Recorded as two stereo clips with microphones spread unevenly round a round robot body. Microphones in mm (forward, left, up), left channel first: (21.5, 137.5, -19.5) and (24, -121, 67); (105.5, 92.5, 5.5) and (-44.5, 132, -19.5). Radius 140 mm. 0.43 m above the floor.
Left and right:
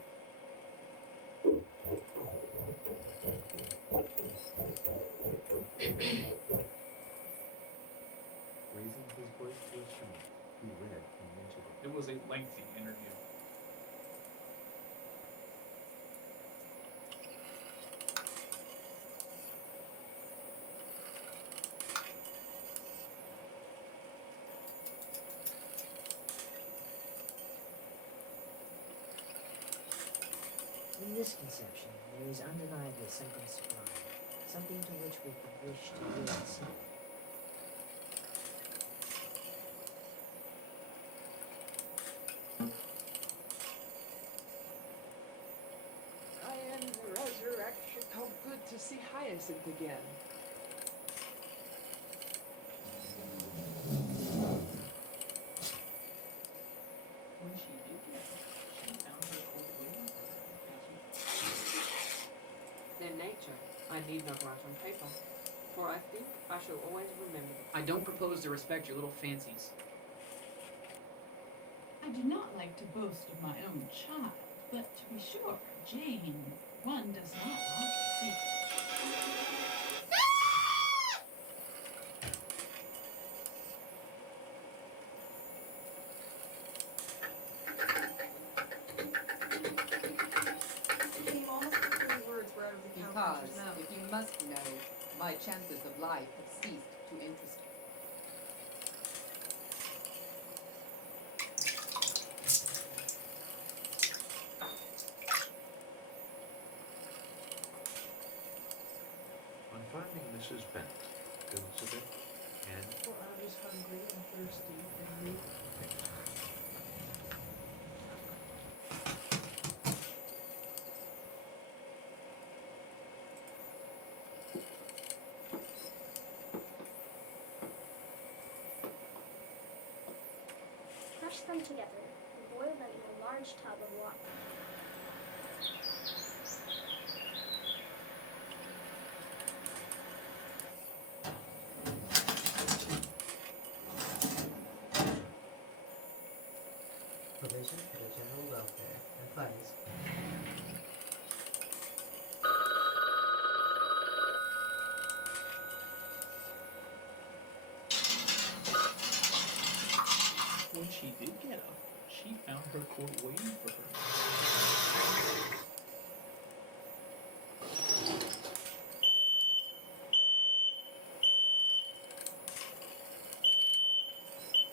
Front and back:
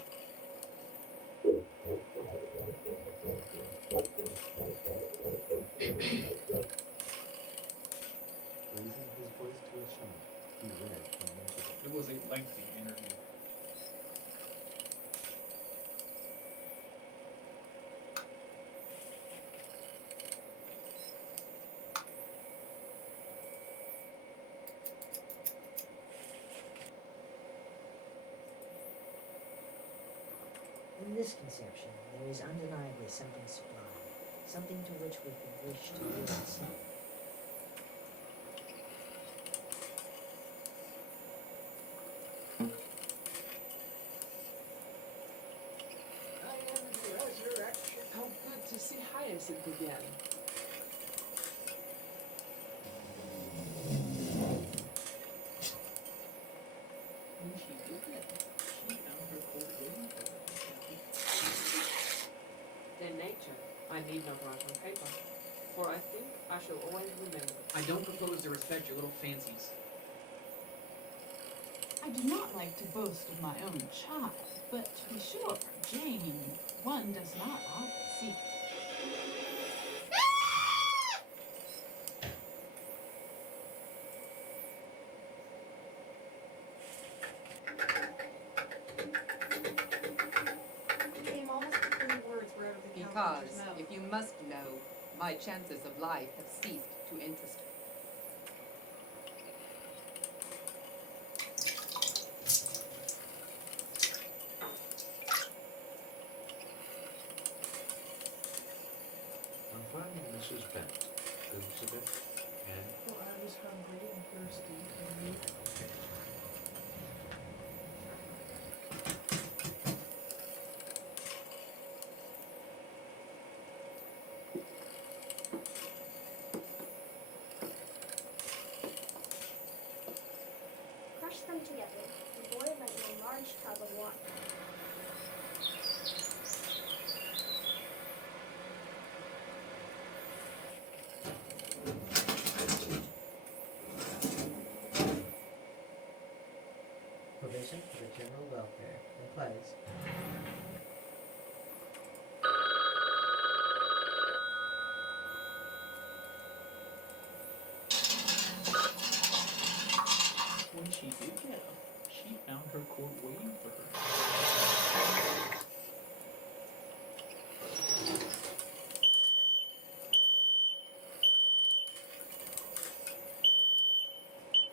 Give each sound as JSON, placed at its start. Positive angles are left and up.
{"t": 1.4, "sound": "scissors", "azimuth_deg": -90, "distance_m": 1.4}
{"t": 5.8, "sound": "a cough", "azimuth_deg": -145, "distance_m": 3.0}
{"t": 8.7, "sound": "a man speaking", "azimuth_deg": 140, "distance_m": 1.1}
{"t": 11.8, "sound": "a man speaking", "azimuth_deg": -150, "distance_m": 1.7}
{"t": 18.2, "sound": "tapping", "azimuth_deg": -45, "distance_m": 0.6}
{"t": 21.9, "sound": "tapping", "azimuth_deg": 130, "distance_m": 1.0}
{"t": 24.7, "sound": "scissors", "azimuth_deg": 170, "distance_m": 1.2}
{"t": 31.0, "sound": "a man speaking", "azimuth_deg": 140, "distance_m": 1.1}
{"t": 35.7, "sound": "a drawer", "azimuth_deg": -45, "distance_m": 1.4}
{"t": 42.6, "sound": "a guitar", "azimuth_deg": 135, "distance_m": 1.1}
{"t": 46.4, "sound": "a man speaking", "azimuth_deg": 165, "distance_m": 1.4}
{"t": 48.1, "sound": "a woman speaking", "azimuth_deg": 160, "distance_m": 0.8}
{"t": 52.8, "sound": "tape being pulled", "azimuth_deg": 25, "distance_m": 1.0}
{"t": 57.4, "sound": "a man speaking", "azimuth_deg": -150, "distance_m": 3.0}
{"t": 61.1, "sound": "tearing paper", "azimuth_deg": 160, "distance_m": 0.6}
{"t": 63.0, "sound": "a woman speaking", "azimuth_deg": 0, "distance_m": 1.2}
{"t": 67.7, "sound": "a man speaking", "azimuth_deg": -25, "distance_m": 1.2}
{"t": 72.0, "sound": "a woman speaking", "azimuth_deg": 65, "distance_m": 1.5}
{"t": 77.3, "sound": "a violin", "azimuth_deg": -125, "distance_m": 0.7}
{"t": 80.1, "sound": "a scream", "azimuth_deg": -120, "distance_m": 1.3}
{"t": 82.2, "sound": "a thud", "azimuth_deg": 105, "distance_m": 2.0}
{"t": 87.2, "sound": "typing on a keyboard", "azimuth_deg": -175, "distance_m": 2.5}
{"t": 91.2, "sound": "a woman speaking", "azimuth_deg": -135, "distance_m": 2.5}
{"t": 93.0, "sound": "a woman speaking", "azimuth_deg": 95, "distance_m": 1.3}
{"t": 96.6, "sound": "a finger snap", "azimuth_deg": 135, "distance_m": 1.0}
{"t": 101.4, "sound": "dripping", "azimuth_deg": 30, "distance_m": 0.9}
{"t": 104.6, "sound": "a piano", "azimuth_deg": -165, "distance_m": 3.5}
{"t": 109.7, "sound": "a man speaking", "azimuth_deg": 35, "distance_m": 1.1}
{"t": 113.0, "sound": "a woman speaking", "azimuth_deg": 165, "distance_m": 1.7}
{"t": 114.4, "sound": "footsteps", "azimuth_deg": 165, "distance_m": 1.8}
{"t": 118.9, "sound": "a zipper", "azimuth_deg": -120, "distance_m": 1.6}
{"t": 124.5, "sound": "footsteps", "azimuth_deg": 175, "distance_m": 3.5}
{"t": 131.2, "sound": "a woman speaking", "azimuth_deg": -120, "distance_m": 1.4}
{"t": 134.2, "sound": "a bird", "azimuth_deg": 165, "distance_m": 2.5}
{"t": 141.2, "sound": "a cupboard door", "azimuth_deg": -100, "distance_m": 1.5}
{"t": 147.4, "sound": "a man speaking", "azimuth_deg": -130, "distance_m": 3.5}
{"t": 149.9, "sound": "a sliding door", "azimuth_deg": -150, "distance_m": 0.9}
{"t": 152.4, "sound": "a phone ringing", "azimuth_deg": 105, "distance_m": 0.8}
{"t": 157.9, "sound": "dripping", "azimuth_deg": 135, "distance_m": 1.7}
{"t": 160.7, "sound": "a man speaking", "azimuth_deg": -15, "distance_m": 0.9}
{"t": 163.9, "sound": "a whoosh", "azimuth_deg": 95, "distance_m": 1.6}
{"t": 167.6, "sound": "dishes clattering", "azimuth_deg": -175, "distance_m": 0.5}
{"t": 169.0, "sound": "a fire alarm", "azimuth_deg": 80, "distance_m": 2.0}